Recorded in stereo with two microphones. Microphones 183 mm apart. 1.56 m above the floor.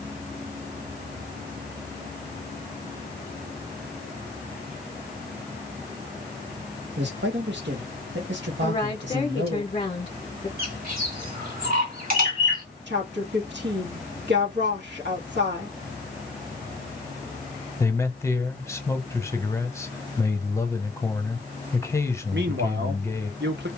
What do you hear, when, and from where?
7.0 s a man speaking: 80° right, 1.4 m
8.6 s a woman speaking: 35° left (ahead or behind), 1.1 m
10.6 s a bird: 50° right (ahead or behind), 2 m
12.9 s a woman speaking: 75° right (ahead or behind), 2.0 m
17.8 s a man speaking: 15° left (ahead or behind), 1.2 m
22.3 s a man speaking: 70° right (ahead or behind), 1.5 m